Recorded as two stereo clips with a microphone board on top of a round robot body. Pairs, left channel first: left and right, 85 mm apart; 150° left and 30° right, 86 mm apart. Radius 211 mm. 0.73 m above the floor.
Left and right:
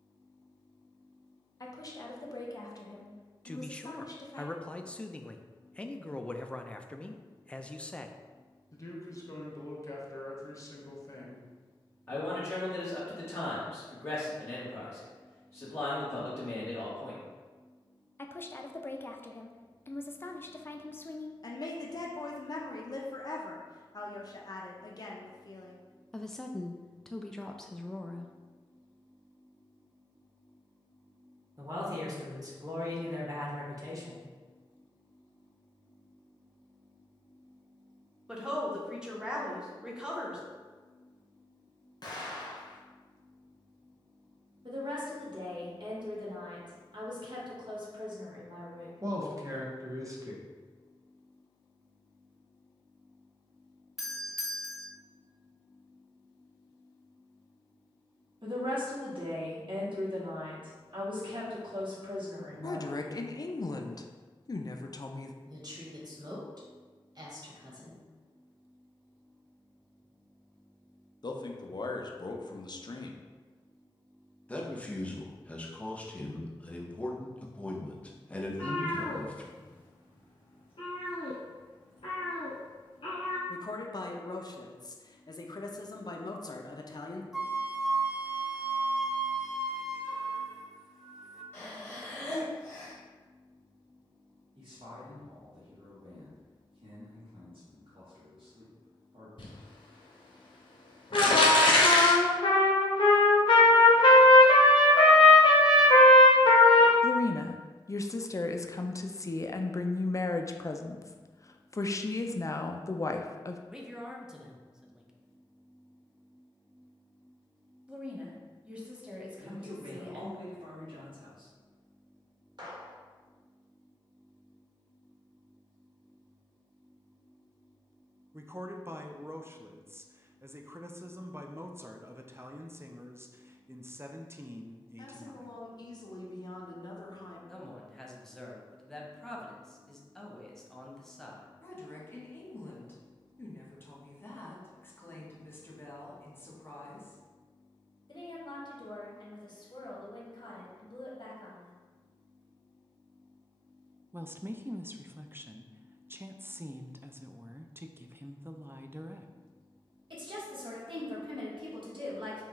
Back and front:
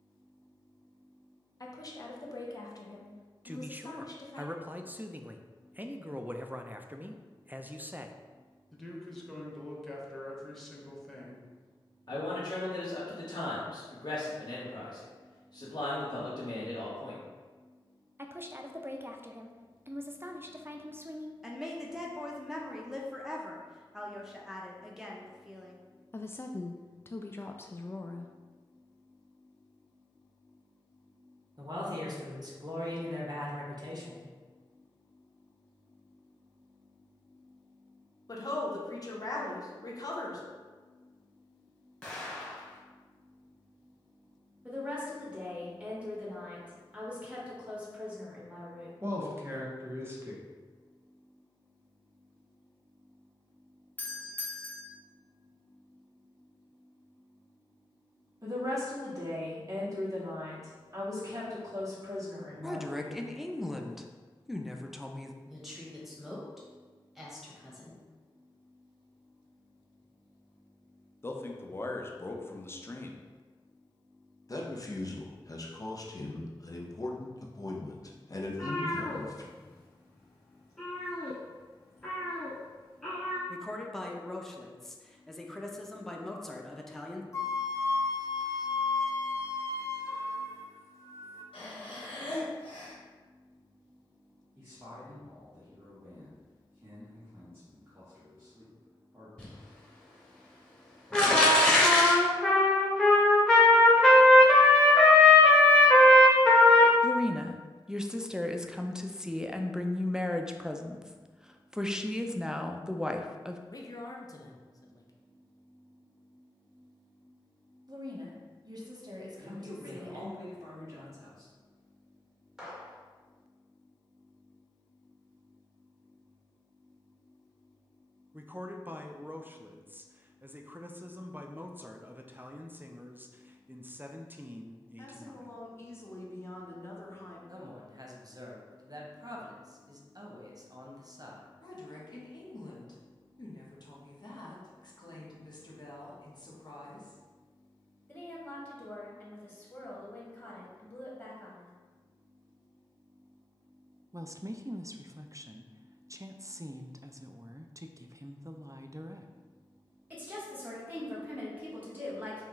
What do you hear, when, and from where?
1.6 s a woman speaking: 120° left, 1.0 m
3.5 s a man speaking: 20° left, 0.5 m
8.7 s a man speaking: 65° left, 1.2 m
12.1 s a man speaking: 145° left, 1.5 m
18.2 s a woman speaking: 30° left, 0.6 m
21.4 s a woman speaking: 55° left, 0.6 m
26.1 s a woman speaking: 170° left, 0.5 m
31.6 s a man speaking: 55° right, 1.6 m
38.3 s a woman speaking: 170° right, 1.1 m
42.0 s an explosion: 80° left, 1.5 m
44.6 s a woman speaking: 105° right, 1.6 m
49.0 s a man speaking: 75° right, 1.3 m
54.0 s a doorbell: 170° right, 1.1 m
58.4 s a woman speaking: 80° right, 2.0 m
62.6 s a woman speaking: 55° left, 0.6 m
65.4 s a woman speaking: 115° right, 1.6 m
71.2 s a man speaking: 95° left, 0.7 m
74.5 s a man speaking: 160° left, 0.9 m
78.5 s a cat meowing: 70° left, 1.3 m
83.5 s a man speaking: 65° left, 0.7 m
87.3 s a flute: 175° right, 1.0 m
91.5 s breathing: 155° left, 1.6 m
94.5 s a man speaking: 95° right, 1.5 m
99.4 s crumpling: 70° left, 0.9 m
101.1 s a trumpet: 65° left, 0.8 m
107.0 s a woman speaking: 50° left, 0.5 m
113.7 s a man speaking: 170° right, 0.8 m
117.9 s a woman speaking: 20° right, 1.3 m
119.4 s a man speaking: 80° right, 1.9 m
122.6 s a gunshot: 110° right, 1.4 m
128.3 s a man speaking: 70° right, 0.6 m
135.0 s a woman speaking: 100° left, 1.0 m
137.5 s a man speaking: 5° left, 0.9 m
141.6 s a woman speaking: 150° left, 1.3 m
148.1 s a woman speaking: 90° left, 1.6 m
154.1 s a woman speaking: 45° right, 0.5 m
160.1 s a woman speaking: 100° right, 1.5 m